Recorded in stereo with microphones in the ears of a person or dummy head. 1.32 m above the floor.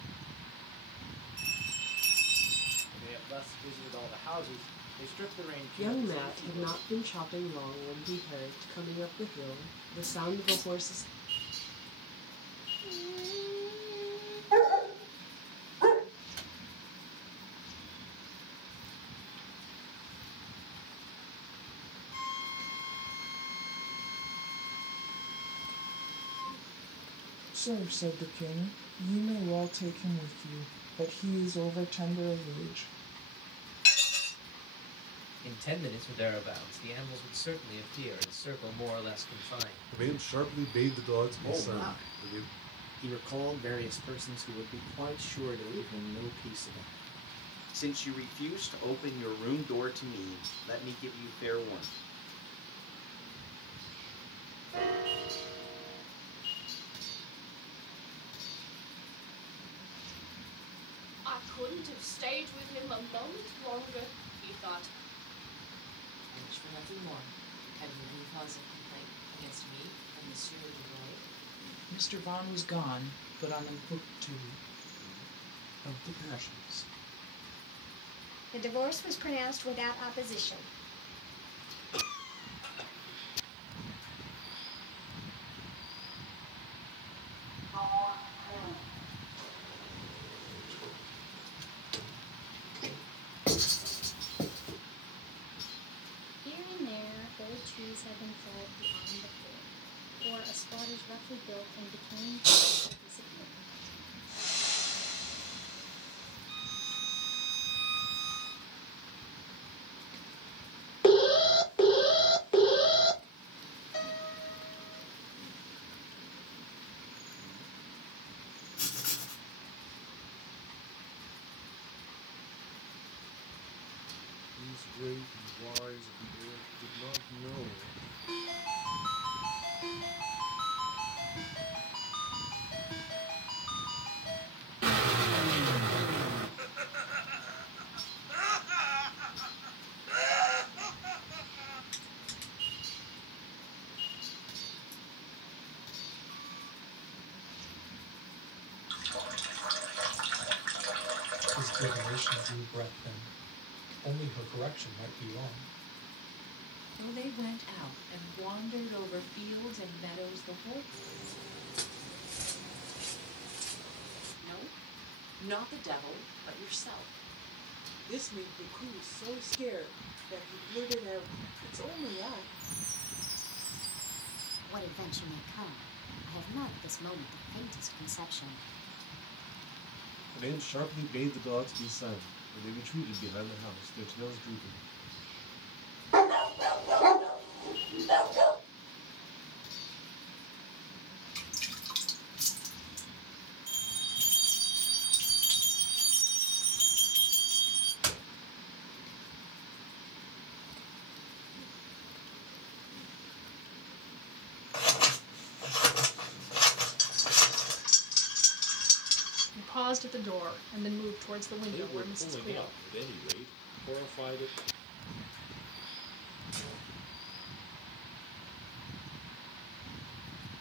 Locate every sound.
1.4 s a bell: 35° right (ahead or behind), 2.0 m
2.9 s a man speaking: 15° right (ahead or behind), 0.8 m
5.8 s a woman speaking: 20° left (ahead or behind), 0.6 m
10.0 s a splash: 40° left (ahead or behind), 1.0 m
12.8 s singing: 15° left (ahead or behind), 0.8 m
14.5 s a dog barking: 50° right (ahead or behind), 1.6 m
16.4 s a microwave: 45° right (ahead or behind), 0.5 m
22.1 s a flute: 50° left (ahead or behind), 0.8 m
27.5 s a woman speaking: 10° right (ahead or behind), 0.5 m
33.9 s dishes clattering: 40° left (ahead or behind), 1.0 m
35.4 s a man speaking: 55° left (ahead or behind), 1.4 m
39.9 s a man speaking: 60° right (ahead or behind), 0.5 m
41.4 s a man speaking: 25° right (ahead or behind), 0.9 m
47.7 s a man speaking: 65° left (ahead or behind), 0.6 m
54.7 s a piano: 50° right (ahead or behind), 0.6 m
61.2 s a woman speaking: 35° right (ahead or behind), 1.6 m
66.3 s a woman speaking: 50° right (ahead or behind), 1.5 m
71.9 s a woman speaking: 50° left (ahead or behind), 0.6 m
73.9 s a man speaking: 20° left (ahead or behind), 0.7 m
78.5 s a woman speaking: 40° left (ahead or behind), 0.8 m
81.9 s a cough: 60° left (ahead or behind), 0.8 m
87.7 s a sliding door: 25° right (ahead or behind), 0.7 m
93.5 s writing: 10° left (ahead or behind), 1.3 m
96.5 s a woman speaking: 25° left (ahead or behind), 0.7 m
102.4 s breathing: 80° right, 1.0 m
104.3 s breathing: 50° left (ahead or behind), 1.0 m
106.5 s a violin: 35° right (ahead or behind), 1.9 m
111.0 s an alarm: 25° left (ahead or behind), 0.5 m
113.9 s a piano: 65° left (ahead or behind), 0.9 m
118.8 s writing: 45° left (ahead or behind), 0.6 m
124.6 s a man speaking: 5° right (ahead or behind), 0.5 m
128.3 s a ringtone: 10° left (ahead or behind), 0.9 m
134.8 s a drill: 45° right (ahead or behind), 1.4 m
136.6 s laughter: 15° right (ahead or behind), 0.6 m
141.9 s crushing: 50° left (ahead or behind), 1.1 m
146.3 s a squeak: 30° right (ahead or behind), 2.0 m
148.9 s a running tap: 60° right (ahead or behind), 0.9 m
151.6 s a man speaking: 30° right (ahead or behind), 1.9 m
157.0 s a woman speaking: 60° left (ahead or behind), 1.0 m
160.9 s footsteps: 35° left (ahead or behind), 1.5 m; by 164.3 s 15° right (ahead or behind), 1.9 m
164.4 s a woman speaking: 45° right (ahead or behind), 1.8 m
168.1 s a woman speaking: 15° right (ahead or behind), 1.2 m
172.6 s a chime: 20° right (ahead or behind), 1.3 m
174.7 s a woman speaking: 85° left, 0.5 m
180.3 s a man speaking: 50° left (ahead or behind), 1.0 m
186.1 s a dog barking: 45° right (ahead or behind), 1.3 m
191.3 s dripping: centre (ahead or behind), 1.2 m
193.7 s a bell: 10° right (ahead or behind), 0.9 m
198.0 s a door slam: 30° right (ahead or behind), 1.9 m
204.7 s scissors: 25° left (ahead or behind), 0.6 m
207.0 s cutlery clinking: 50° left (ahead or behind), 1.4 m
209.6 s a woman speaking: 20° right (ahead or behind), 0.7 m
211.7 s a man speaking: 35° left (ahead or behind), 0.6 m
214.6 s chopping: 70° right (ahead or behind), 0.9 m
216.5 s a gunshot: 60° right (ahead or behind), 0.8 m